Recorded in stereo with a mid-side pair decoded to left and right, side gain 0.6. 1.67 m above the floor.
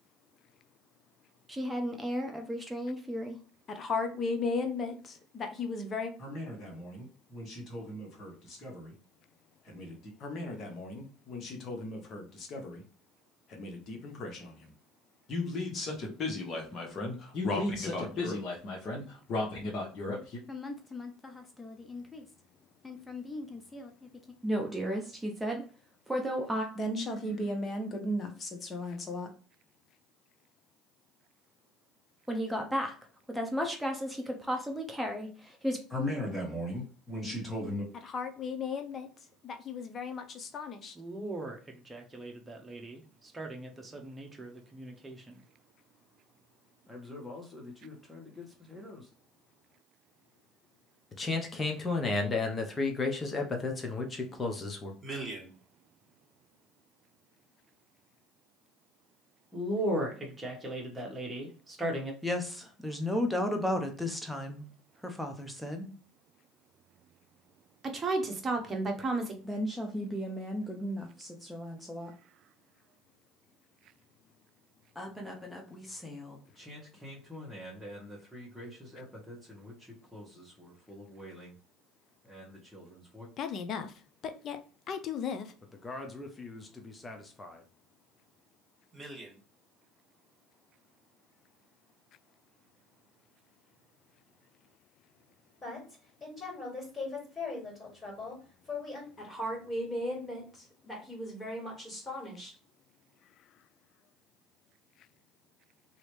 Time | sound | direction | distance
1.5 | a woman speaking | 5° right | 0.9 m
3.7 | a woman speaking | 35° left | 0.8 m
6.2 | a man speaking | 40° left | 2 m
10.2 | a man speaking | 45° left | 1.2 m
15.3 | a man speaking | 40° left | 1.3 m
17.3 | a man speaking | 50° left | 1.1 m
20.5 | a woman speaking | 15° left | 0.6 m
24.4 | a woman speaking | 10° right | 0.6 m
26.8 | a woman speaking | 30° left | 1.1 m
32.3 | a woman speaking | straight ahead | 1.1 m
35.9 | a man speaking | 10° left | 2.5 m
37.9 | a woman speaking | 40° left | 0.7 m
41.0 | a man speaking | 15° right | 1.1 m
46.9 | a man speaking | 5° left | 1.6 m
51.1 | a man speaking | 25° left | 0.8 m
55.0 | a man speaking | 10° right | 1.9 m
59.5 | a man speaking | 15° right | 1.6 m
62.2 | a woman speaking | straight ahead | 0.9 m
67.8 | a woman speaking | 25° right | 1.1 m
69.4 | a woman speaking | 5° left | 0.6 m
75.0 | a woman speaking | 5° left | 1.0 m
76.5 | a man speaking | straight ahead | 1.5 m
83.4 | a woman speaking | 50° left | 0.6 m
85.6 | a man speaking | 15° left | 0.7 m
88.9 | a man speaking | 20° right | 2 m
95.6 | a woman speaking | 20° left | 2.5 m
99.2 | a woman speaking | 15° left | 2.5 m